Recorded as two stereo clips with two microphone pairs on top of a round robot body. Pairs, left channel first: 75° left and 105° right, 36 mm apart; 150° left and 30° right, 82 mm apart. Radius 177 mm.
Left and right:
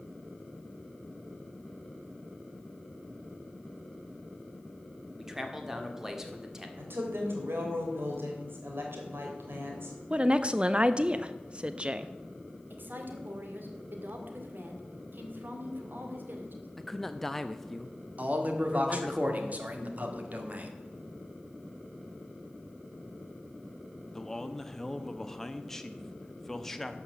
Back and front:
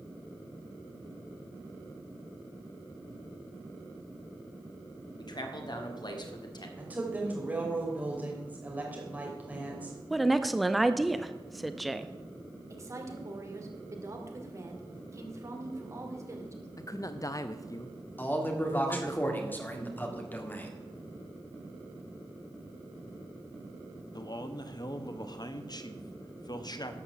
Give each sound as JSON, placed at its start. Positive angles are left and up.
{"t": 5.2, "sound": "a man speaking", "azimuth_deg": -175, "distance_m": 1.9}
{"t": 6.8, "sound": "a woman speaking", "azimuth_deg": -100, "distance_m": 3.0}
{"t": 10.1, "sound": "a woman speaking", "azimuth_deg": -110, "distance_m": 0.7}
{"t": 12.7, "sound": "a woman speaking", "azimuth_deg": -80, "distance_m": 2.0}
{"t": 16.8, "sound": "a man speaking", "azimuth_deg": 165, "distance_m": 0.7}
{"t": 18.2, "sound": "a man speaking", "azimuth_deg": -140, "distance_m": 2.0}
{"t": 24.1, "sound": "a man speaking", "azimuth_deg": 160, "distance_m": 1.2}